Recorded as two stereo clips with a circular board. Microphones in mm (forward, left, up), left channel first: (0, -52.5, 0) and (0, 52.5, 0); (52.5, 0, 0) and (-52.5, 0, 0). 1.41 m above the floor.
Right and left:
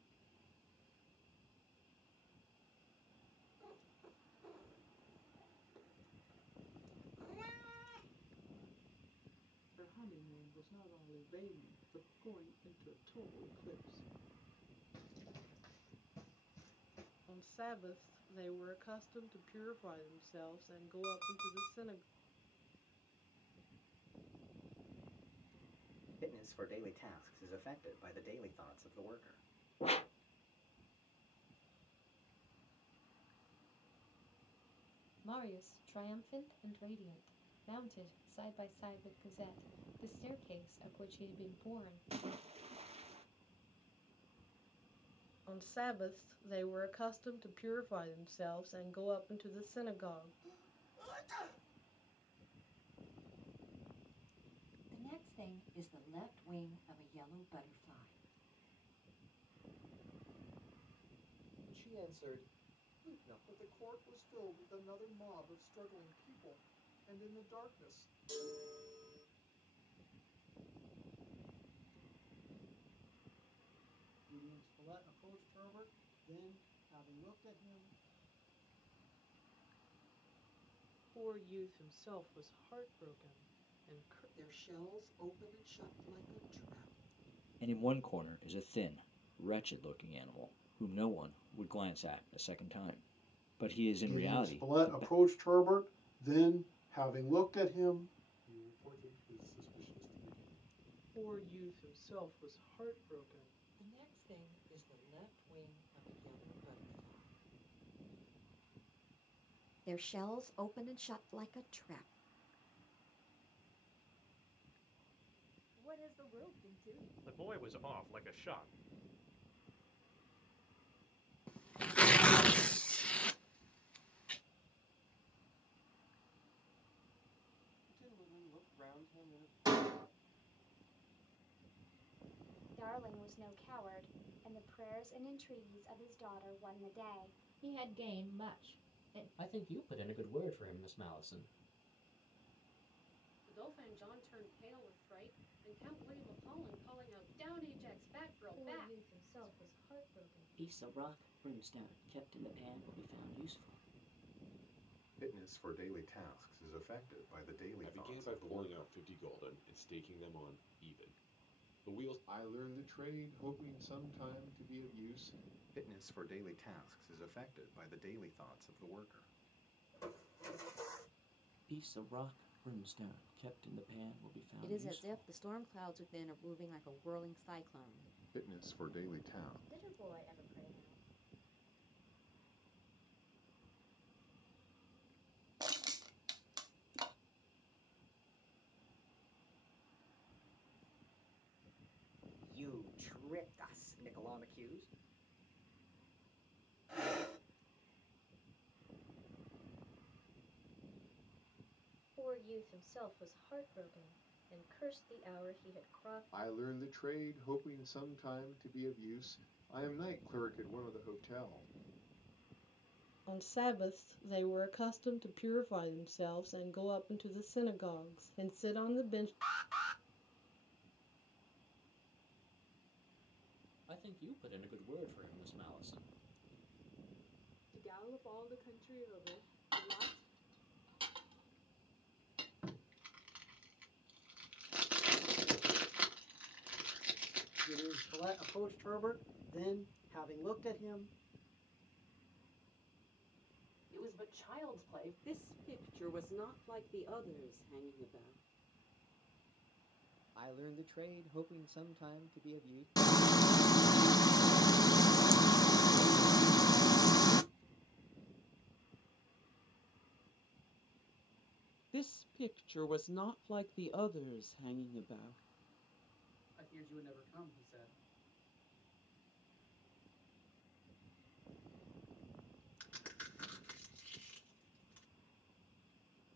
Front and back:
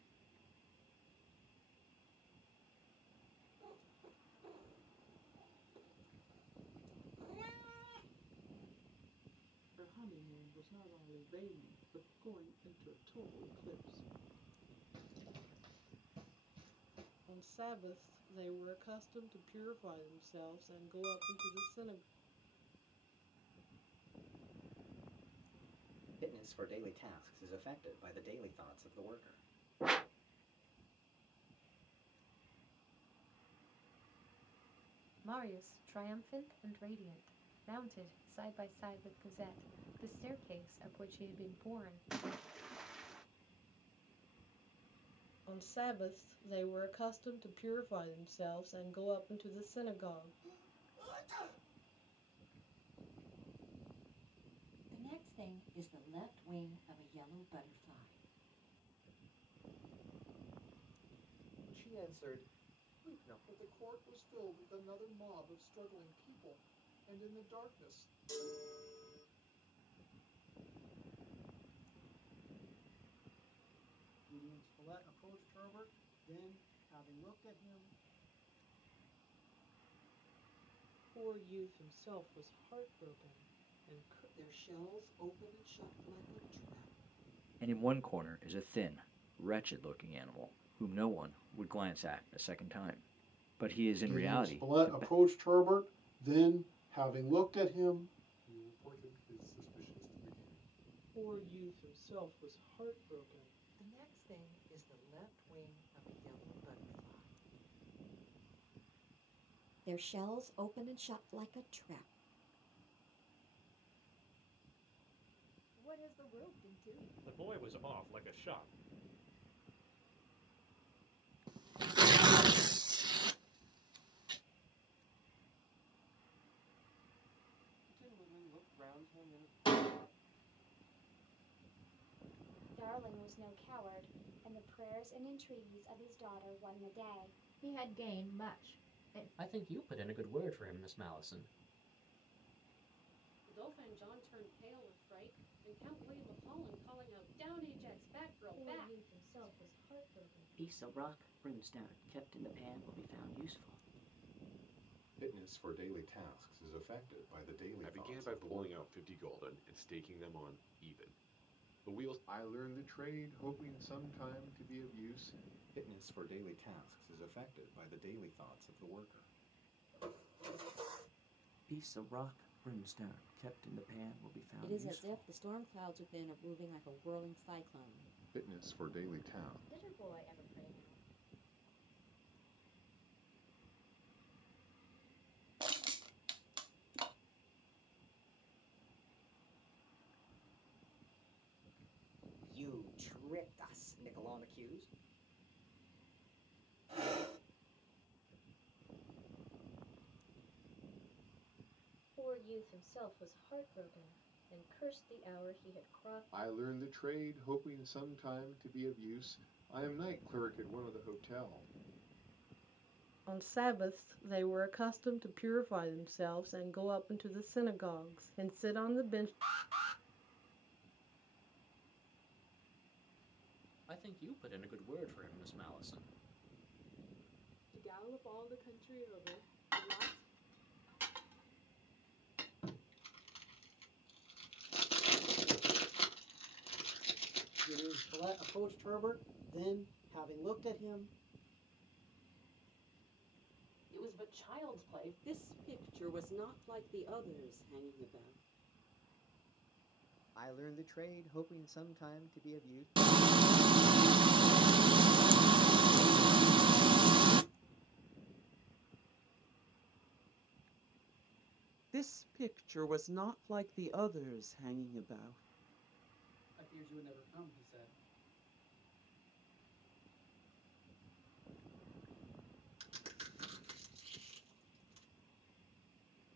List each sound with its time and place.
3.6 s a cat meowing: 175° left, 2.5 m
9.8 s a woman speaking: 140° right, 3.5 m
14.9 s running footsteps: 140° right, 3 m; by 17.1 s 150° right, 4 m
17.3 s a woman speaking: 170° right, 1.1 m
21.0 s an alarm clock: 170° right, 3.5 m
26.2 s a man speaking: 160° right, 2.5 m
29.8 s a whoosh: 95° right, 0.6 m
35.2 s a woman speaking: 110° right, 1.3 m
42.1 s a splash: 95° left, 0.7 m
45.5 s a woman speaking: 15° right, 1.2 m
50.4 s a sneeze: straight behind, 3 m
54.9 s a woman speaking: 160° right, 4 m
61.7 s a man speaking: 75° left, 2.5 m
63.5 s a woman speaking: 150° right, 3.5 m
68.3 s a chime: 55° left, 1.7 m
74.3 s a man speaking: 70° left, 2 m
81.2 s a woman speaking: 170° left, 1.2 m
84.4 s a woman speaking: straight behind, 4 m
87.6 s a man speaking: 105° right, 0.6 m
94.1 s a man speaking: 150° right, 2.5 m
98.5 s a man speaking: 65° left, 2.5 m
101.2 s a woman speaking: 175° right, 2.5 m
103.8 s a woman speaking: 120° left, 1.8 m
109.9 s a woman speaking: 170° right, 0.9 m
115.8 s a woman speaking: 20° left, 1.5 m
117.3 s a man speaking: 175° left, 1.2 m
121.5 s tearing paper: 165° right, 0.6 m
127.9 s a man speaking: 140° right, 2.5 m
129.7 s a door slam: 40° left, 1.6 m
132.8 s a woman speaking: 175° right, 3.5 m
137.6 s a woman speaking: 60° left, 1.4 m
139.4 s a man speaking: 105° right, 1.3 m
143.5 s a woman speaking: 175° right, 3.5 m
148.6 s a woman speaking: straight behind, 2 m
150.6 s a man speaking: 105° left, 1.5 m
155.2 s a man speaking: 155° right, 2.5 m
157.8 s a man speaking: 100° right, 0.9 m
162.3 s a man speaking: 70° left, 2 m
165.8 s a man speaking: 175° left, 1.2 m
169.9 s crushing: 150° right, 3.5 m
171.7 s a man speaking: 120° left, 1.1 m
174.6 s a woman speaking: 175° right, 0.9 m
178.3 s a man speaking: 135° right, 0.7 m
179.7 s a woman speaking: 35° left, 2 m
185.6 s crushing: 140° left, 0.7 m
192.4 s a man speaking: 160° left, 2 m
196.9 s breathing: 175° left, 3 m
202.2 s a woman speaking: 5° right, 1.4 m
206.3 s a man speaking: 140° right, 1.5 m
213.3 s a woman speaking: 105° right, 0.6 m
219.4 s an alarm: 175° left, 3 m
223.9 s a man speaking: 90° left, 1.6 m
227.7 s a woman speaking: 40° right, 0.8 m
229.3 s dishes clattering: 110° left, 1.2 m
232.6 s tape being pulled: 15° left, 1.4 m
237.7 s a man speaking: 165° right, 2 m
243.9 s a woman speaking: 150° right, 3.5 m
245.2 s a woman speaking: 165° right, 4 m
250.3 s a man speaking: 55° left, 0.6 m
253.0 s frying: 145° right, 0.5 m
261.9 s a woman speaking: 120° right, 0.5 m
266.5 s a man speaking: 165° right, 3 m
272.8 s a crack: 165° right, 3 m